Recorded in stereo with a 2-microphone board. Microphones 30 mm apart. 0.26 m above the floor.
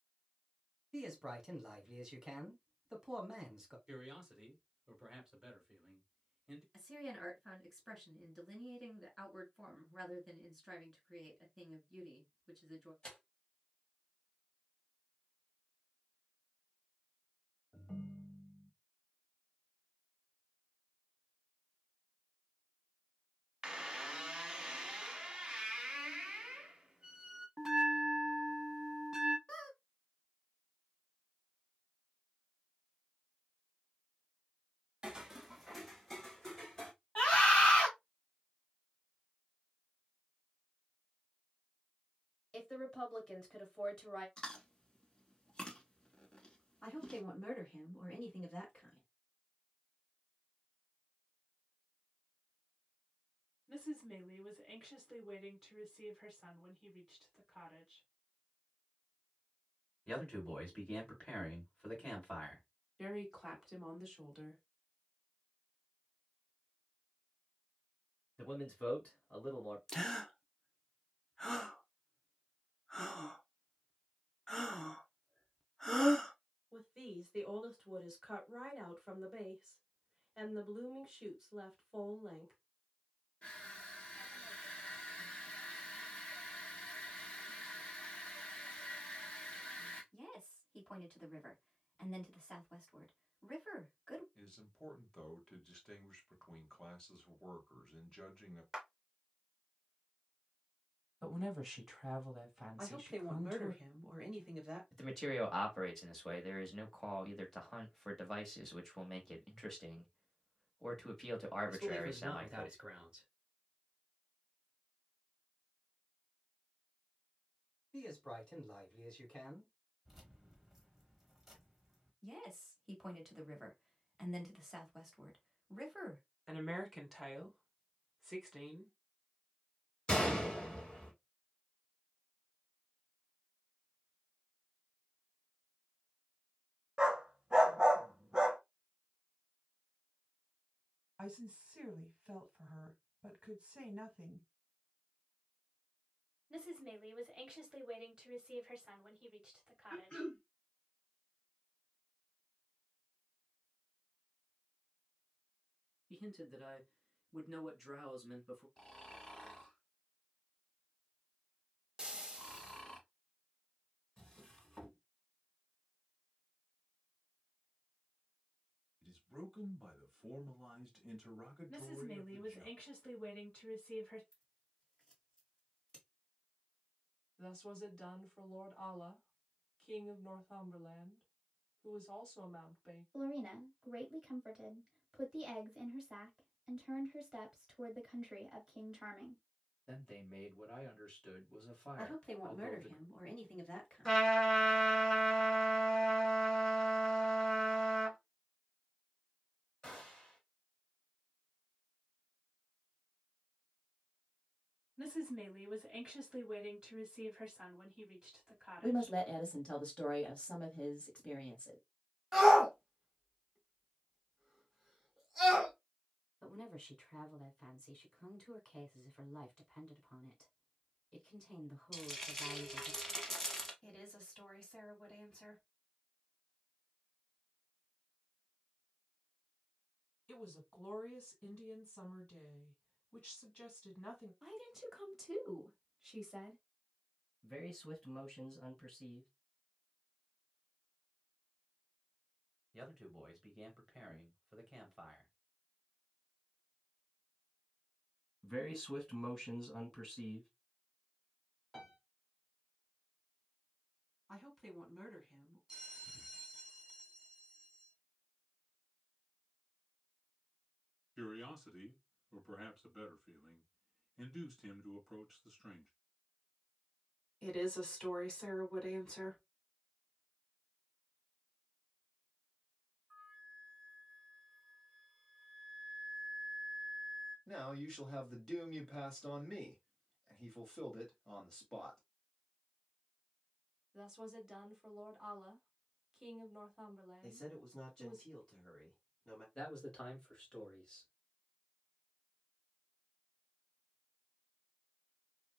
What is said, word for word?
Be as bright and lively as you can. The poor man's got curiosity, or perhaps a better feeling. And Assyrian art found expression in delineating the outward form rather than in striving to create a thing of beauty, which is a joy. If the Republicans could afford to write... I hope they won't murder him or anything of that kind. Missus Maylie was anxiously waiting to receive her son when he reached the cottage. The other two boys began preparing for the campfire. Jerry clapped him on the shoulder. The women's vote, a little more... With these, the oldest wood is cut right out from the base, and the blooming shoots left full length. Yes, he pointed to the river, and then to the southwestward. River, good. It is important, though, to distinguish between classes of workers in judging a... But whenever she traveled at fancy, I hope they won't murder him or anything of that. If the material operates in this way, there is no call either to hunt for devices which will make it interesting, or to appeal to arbitrary sound without its grounds. Be as bright and lively as you can. Yes, he pointed to the river, and then to the southwestward. River. An American tale. Sixteen. I sincerely felt for her, but could say nothing. Missus Maylie was anxiously waiting to receive her son when he reached the cottage. He hinted that I would know what drowse meant before... It is broken by the formalized interrogatory. Missus Maylie was judge. anxiously waiting to receive her... Thus was it done for Lord Allah, King of Northumberland, who was also a mountebank. Florina, greatly comforted, put the eggs in her sack and turned her steps toward the country of King Charming. Then they made what I understood was a fire. I hope they won't murder him or anything of that kind. Missus Maylie was anxiously waiting to receive her son when he reached the cottage. We must let Addison tell the story of some of his experiences. Oh! Oh! But whenever she traveled at fancy, she clung to her case as if her life depended upon it. It contained the whole of the valuable... It is a story, Sarah would answer. It was a glorious Indian summer day, which suggested nothing. Why didn't you come too? She said. Very swift motions unperceived. The other two boys began preparing for the campfire. Very swift motions unperceived. I hope they won't murder him. Curiosity, or perhaps a better feeling, induced him to approach the stranger. It is a story, Sarah would answer. Now you shall have the doom you passed on me, and he fulfilled it on the spot. Thus was it done for Lord Allah, King of Northumberland. They said it was not genteel to hurry. No matter. That was the time for stories.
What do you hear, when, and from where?
0.9 s a man speaking: 15° right (ahead or behind), 1.1 m
3.9 s a man speaking: 15° right (ahead or behind), 1.0 m
6.7 s a woman speaking: 5° left (ahead or behind), 1.8 m
13.0 s tearing paper: 30° left (ahead or behind), 1.0 m
17.7 s a ringtone: 15° left (ahead or behind), 0.5 m
23.6 s a squeak: 25° right (ahead or behind), 0.6 m
27.6 s a bell: 15° right (ahead or behind), 0.6 m
29.5 s a squeak: 35° left (ahead or behind), 1.7 m
35.0 s footsteps: 30° right (ahead or behind), 0.5 m; by 36.9 s 20° left (ahead or behind), 1.2 m
37.1 s a scream: 50° left (ahead or behind), 2 m
42.5 s a woman speaking: 25° left (ahead or behind), 1.8 m
44.4 s chewing: 30° left (ahead or behind), 0.8 m
46.8 s a woman speaking: 35° left (ahead or behind), 1.5 m
53.7 s a woman speaking: 10° left (ahead or behind), 1.0 m
60.1 s a man speaking: 40° left (ahead or behind), 1.9 m
63.0 s a woman speaking: 5° right (ahead or behind), 1.2 m
68.4 s a man speaking: 45° left (ahead or behind), 1.8 m
69.9 s a gasp: 15° left (ahead or behind), 0.5 m
76.7 s a woman speaking: 10° right (ahead or behind), 1.2 m
83.4 s crushing: 45° left (ahead or behind), 1.0 m
90.1 s a woman speaking: 35° left (ahead or behind), 1.6 m
94.3 s a man speaking: 25° left (ahead or behind), 1.0 m
98.7 s a clap: 15° right (ahead or behind), 0.8 m
101.2 s a woman speaking: 5° right (ahead or behind), 1.3 m
102.8 s a woman speaking: 20° right (ahead or behind), 1.0 m
104.9 s a man speaking: 10° left (ahead or behind), 0.9 m
111.7 s a man speaking: 20° right (ahead or behind), 1.1 m
117.9 s a man speaking: 40° left (ahead or behind), 2.0 m
120.0 s keys jangling: 10° right (ahead or behind), 0.9 m
122.2 s a woman speaking: centre (ahead or behind), 1.1 m
126.5 s a woman speaking: 5° left (ahead or behind), 1.0 m
130.1 s a gunshot: 35° left (ahead or behind), 1.1 m
137.0 s a dog barking: 25° right (ahead or behind), 0.6 m
141.2 s a woman speaking: 40° right (ahead or behind), 1.3 m
146.5 s a woman speaking: 30° right (ahead or behind), 1.1 m
149.9 s throat clearing: 35° left (ahead or behind), 2 m
156.1 s a man speaking: 5° left (ahead or behind), 1.5 m
158.8 s snoring: 25° left (ahead or behind), 1.1 m
162.0 s frying: 25° right (ahead or behind), 0.7 m
164.2 s a drawer: 25° left (ahead or behind), 1.2 m
169.0 s a man speaking: 5° left (ahead or behind), 1.1 m
171.7 s a woman speaking: 45° left (ahead or behind), 1.8 m
174.3 s scissors: 25° left (ahead or behind), 1.6 m
177.4 s a woman speaking: 30° left (ahead or behind), 1.7 m
183.1 s a woman speaking: 20° right (ahead or behind), 1.4 m
189.9 s a man speaking: 30° left (ahead or behind), 1.5 m
192.0 s a woman speaking: 40° left (ahead or behind), 1.3 m
194.1 s a trumpet: 15° left (ahead or behind), 1.6 m
199.8 s a gunshot: 30° left (ahead or behind), 2 m
205.0 s a woman speaking: 15° right (ahead or behind), 1.7 m
208.8 s a woman speaking: 35° left (ahead or behind), 1.1 m
212.3 s a shout: 10° right (ahead or behind), 1.2 m
216.4 s a woman speaking: 30° left (ahead or behind), 1.6 m
221.9 s frying: 10° left (ahead or behind), 0.7 m
223.8 s a woman speaking: 30° left (ahead or behind), 1.5 m
230.3 s a woman speaking: 50° left (ahead or behind), 2 m
234.4 s a woman speaking: 5° right (ahead or behind), 0.9 m
237.4 s a man speaking: 15° left (ahead or behind), 2.0 m
242.7 s a man speaking: 10° right (ahead or behind), 1.0 m
248.4 s a man speaking: 15° left (ahead or behind), 2 m
251.7 s a piano: centre (ahead or behind), 1.4 m
254.3 s a woman speaking: 10° left (ahead or behind), 1.8 m
255.7 s a bell: 20° right (ahead or behind), 1.1 m
261.2 s a man speaking: 5° left (ahead or behind), 1.5 m
267.4 s a woman speaking: 30° left (ahead or behind), 1.6 m
273.1 s a flute: centre (ahead or behind), 1.0 m
277.5 s a man speaking: 20° left (ahead or behind), 1.3 m
283.9 s a woman speaking: 15° right (ahead or behind), 0.9 m
287.2 s a man speaking: 25° left (ahead or behind), 1.5 m
289.6 s a man speaking: 25° left (ahead or behind), 1.0 m